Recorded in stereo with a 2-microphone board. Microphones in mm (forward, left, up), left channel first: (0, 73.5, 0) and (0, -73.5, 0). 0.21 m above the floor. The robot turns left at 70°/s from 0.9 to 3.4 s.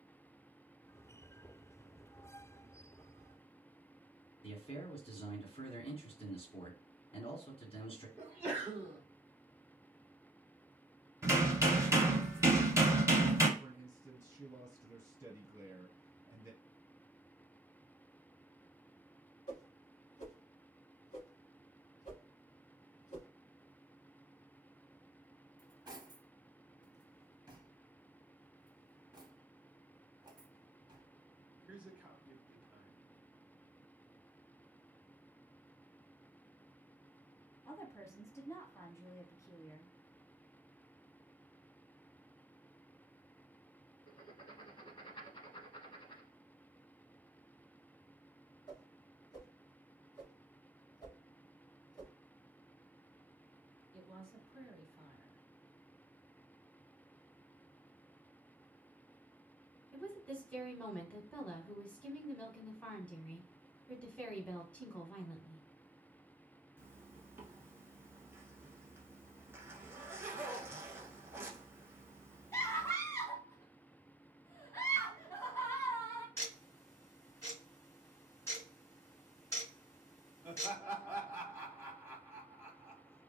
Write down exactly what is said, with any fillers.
The affair was designed to further interest in the sport and also to demonstrate For an instant, she lost their steady glare, and then here's a copy of the time. Other persons did not find Julia peculiar. It was a prairie fire. It was at this very moment that Bella, who was skimming the milk in the farm dairy, heard the fairy bell tinkle violently.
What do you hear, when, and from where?
4.4 s a man speaking: 40° left (ahead or behind), 1.9 m
8.2 s a sneeze: 15° right (ahead or behind), 1.0 m
11.2 s hammering: 20° right (ahead or behind), 1.2 m
13.6 s a man speaking: 20° right (ahead or behind), 1.8 m
19.5 s a whoosh: 50° left (ahead or behind), 0.7 m
25.6 s cutlery clinking: 30° right (ahead or behind), 0.6 m
31.7 s a man speaking: 10° right (ahead or behind), 1.0 m
37.6 s a woman speaking: 20° left (ahead or behind), 1.2 m
44.1 s writing: 40° left (ahead or behind), 0.7 m
48.7 s a whoosh: 30° left (ahead or behind), 1.2 m
53.9 s a woman speaking: 15° right (ahead or behind), 1.0 m
59.9 s a woman speaking: 10° left (ahead or behind), 1.0 m
66.8 s a zipper: 15° right (ahead or behind), 1.0 m
72.5 s a scream: 20° left (ahead or behind), 1.2 m
76.4 s ticking: 15° left (ahead or behind), 1.7 m
80.4 s laughter: 15° right (ahead or behind), 1.0 m